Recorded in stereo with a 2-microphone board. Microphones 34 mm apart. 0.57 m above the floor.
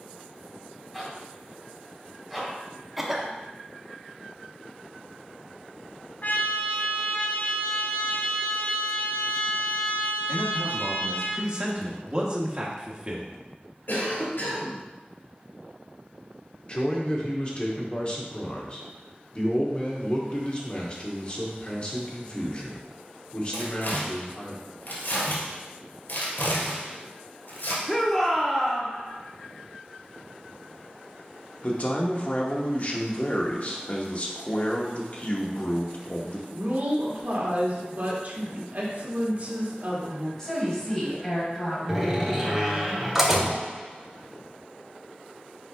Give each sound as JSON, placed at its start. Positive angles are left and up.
{"t": 0.9, "sound": "a zipper", "side_deg": 0, "distance_m": 2.0}
{"t": 3.0, "sound": "a cough", "side_deg": -10, "distance_m": 0.9}
{"t": 6.2, "sound": "a trumpet", "side_deg": 55, "distance_m": 1.1}
{"t": 10.3, "sound": "a man speaking", "side_deg": -30, "distance_m": 0.9}
{"t": 13.9, "sound": "a cough", "side_deg": 70, "distance_m": 2.5}
{"t": 16.7, "sound": "a man speaking", "side_deg": 30, "distance_m": 1.4}
{"t": 23.5, "sound": "tearing paper", "side_deg": 75, "distance_m": 2.5}
{"t": 27.9, "sound": "a shout", "side_deg": 0, "distance_m": 0.9}
{"t": 31.6, "sound": "a man speaking", "side_deg": 45, "distance_m": 1.0}
{"t": 36.5, "sound": "a woman speaking", "side_deg": -50, "distance_m": 1.6}
{"t": 40.4, "sound": "a woman speaking", "side_deg": 20, "distance_m": 2.0}
{"t": 41.9, "sound": "a door slam", "side_deg": -10, "distance_m": 2.0}